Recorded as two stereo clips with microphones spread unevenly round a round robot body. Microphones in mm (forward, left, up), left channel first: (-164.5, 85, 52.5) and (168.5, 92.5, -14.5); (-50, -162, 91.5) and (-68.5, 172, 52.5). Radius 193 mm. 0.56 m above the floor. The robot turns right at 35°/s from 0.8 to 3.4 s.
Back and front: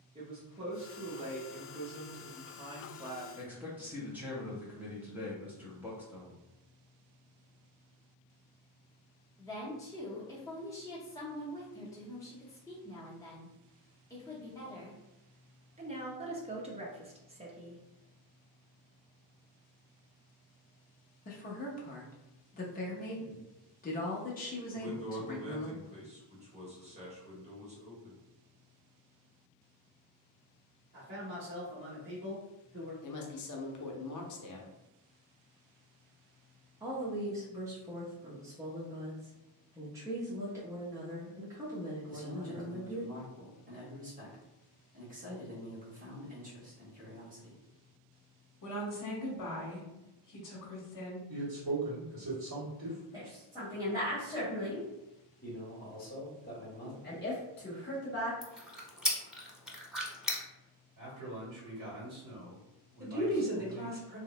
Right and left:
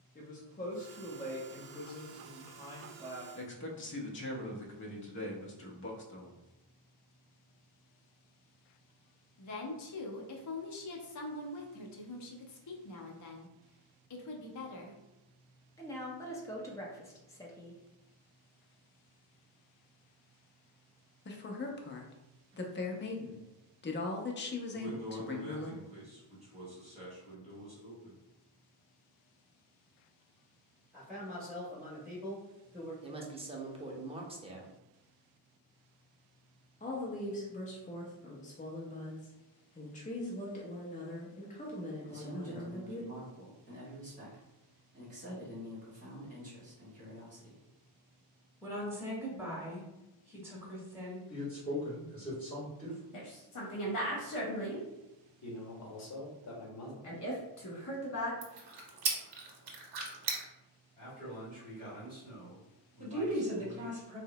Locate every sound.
0.1 s a woman speaking: 30° right, 0.6 m; by 3.2 s 60° left, 0.6 m
3.4 s a man speaking: 60° right, 0.7 m; by 6.4 s 55° right, 0.7 m
9.4 s a woman speaking: 90° right, 0.7 m
15.8 s a woman speaking: straight ahead, 0.6 m
21.2 s a woman speaking: 120° right, 0.6 m
24.7 s a man speaking: 40° left, 1.4 m
30.9 s a man speaking: 10° left, 1.5 m
33.0 s a woman speaking: 155° left, 0.8 m
36.8 s a woman speaking: 35° right, 0.6 m
42.1 s a man speaking: 45° left, 1.6 m
48.6 s a woman speaking: 165° left, 1.0 m
51.3 s a man speaking: straight ahead, 1.5 m
53.1 s a woman speaking: 65° right, 1.1 m
55.4 s a man speaking: 110° right, 1.1 m
57.0 s a woman speaking: 115° right, 1.6 m
58.4 s chewing: 95° left, 0.7 m
61.0 s a man speaking: 5° right, 1.8 m
63.0 s a woman speaking: 40° left, 1.3 m